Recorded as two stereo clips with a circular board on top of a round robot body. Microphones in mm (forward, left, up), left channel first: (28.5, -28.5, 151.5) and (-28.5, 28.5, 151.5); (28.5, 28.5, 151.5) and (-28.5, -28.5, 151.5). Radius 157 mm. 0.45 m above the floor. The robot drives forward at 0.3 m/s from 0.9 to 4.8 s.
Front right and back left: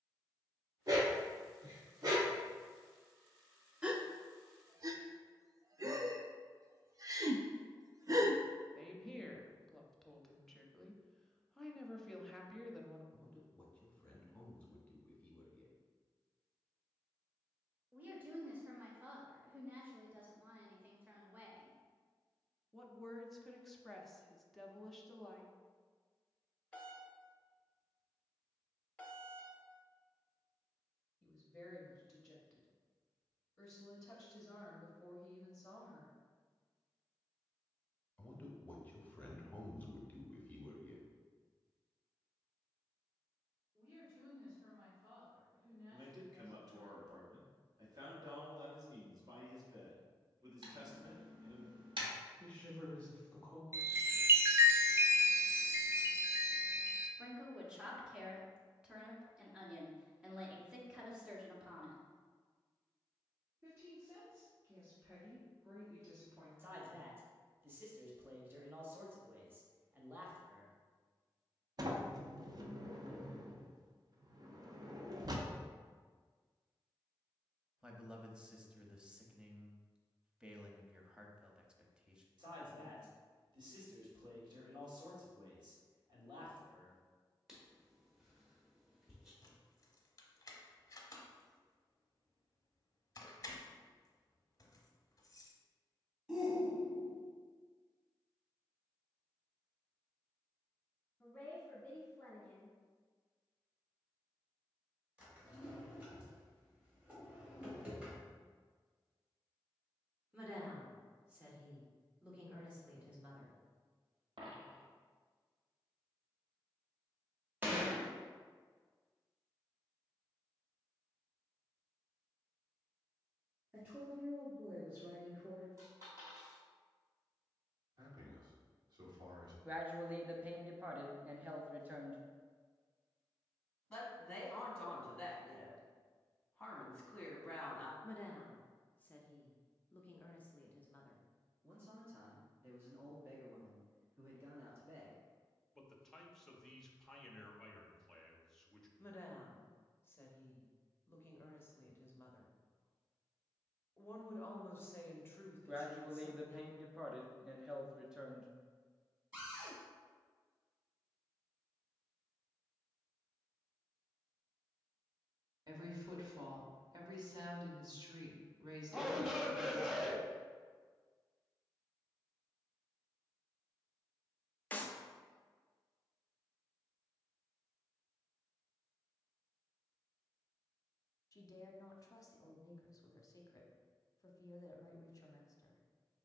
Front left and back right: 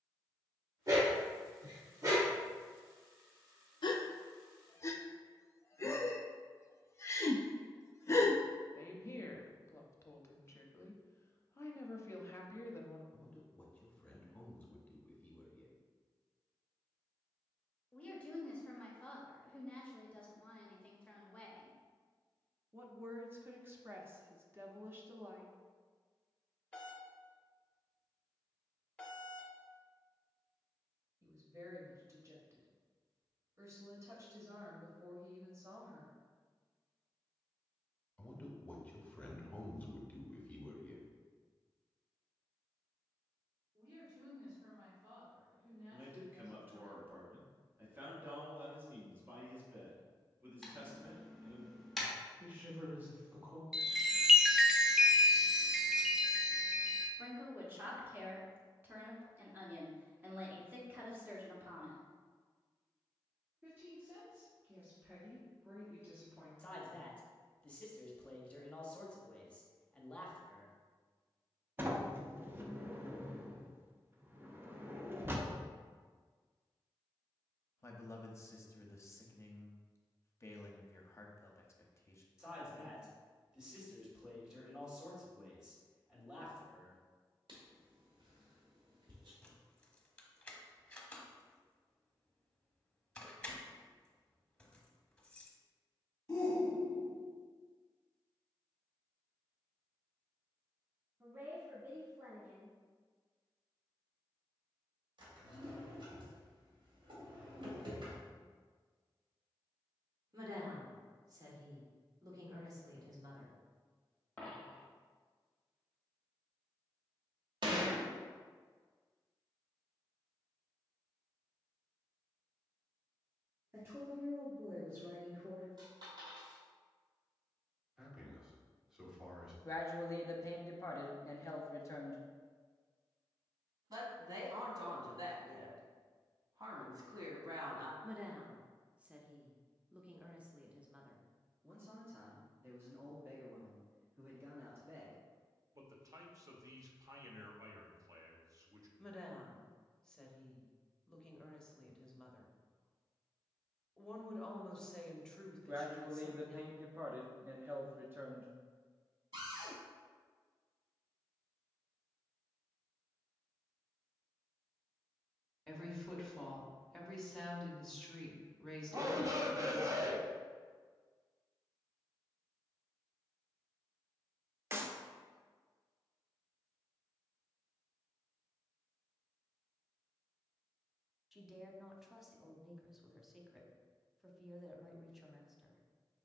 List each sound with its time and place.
0.9 s a dog barking: straight behind, 1.0 m
3.8 s a gasp: 55° left, 0.6 m; by 8.4 s 95° left, 0.5 m
8.8 s a woman speaking: 40° left, 0.8 m
13.1 s a man speaking: 10° left, 1.2 m
17.9 s a woman speaking: 100° left, 1.0 m
22.7 s a woman speaking: 135° right, 0.9 m
26.7 s a doorbell: 5° right, 1.1 m
31.2 s a woman speaking: 125° right, 1.3 m
38.2 s a man speaking: straight ahead, 1.0 m
43.8 s a woman speaking: 160° right, 1.7 m
45.9 s a man speaking: 165° left, 1.5 m
50.6 s typing on a keyboard: 135° left, 1.2 m
52.4 s a woman speaking: 100° right, 1.4 m
53.7 s a chime: 150° left, 0.6 m
57.2 s a woman speaking: 160° right, 1.3 m
63.6 s a woman speaking: 175° left, 1.6 m
66.6 s a man speaking: 105° left, 1.2 m
71.8 s a sliding door: 165° left, 0.7 m
77.8 s a man speaking: 65° left, 0.9 m
82.4 s a man speaking: 145° left, 1.7 m
87.5 s writing: 140° right, 1.2 m
89.4 s keys jangling: 25° right, 0.9 m
96.3 s a shout: 70° left, 1.2 m
101.2 s a woman speaking: 105° right, 1.5 m
105.2 s a drawer: 155° right, 1.4 m
110.3 s a woman speaking: 155° right, 1.6 m
114.4 s a dropped coin: 115° left, 1.1 m
117.6 s a gunshot: 160° right, 0.7 m
123.7 s a woman speaking: 170° right, 1.5 m
125.8 s a dropped coin: 170° right, 1.7 m
128.0 s a man speaking: 145° left, 1.3 m
129.7 s a man speaking: 75° left, 0.9 m
133.9 s a woman speaking: 125° right, 1.5 m
138.0 s a woman speaking: 80° right, 0.7 m
141.6 s a man speaking: straight behind, 1.1 m
145.7 s a man speaking: 130° right, 0.9 m
149.0 s a woman speaking: 25° right, 1.0 m
155.7 s a man speaking: 155° right, 0.7 m
159.3 s a cupboard door: 155° right, 1.1 m
165.7 s a woman speaking: 130° left, 1.4 m
168.9 s a shout: 145° right, 1.0 m
174.7 s a clap: 100° right, 0.7 m
181.3 s a woman speaking: 50° right, 0.9 m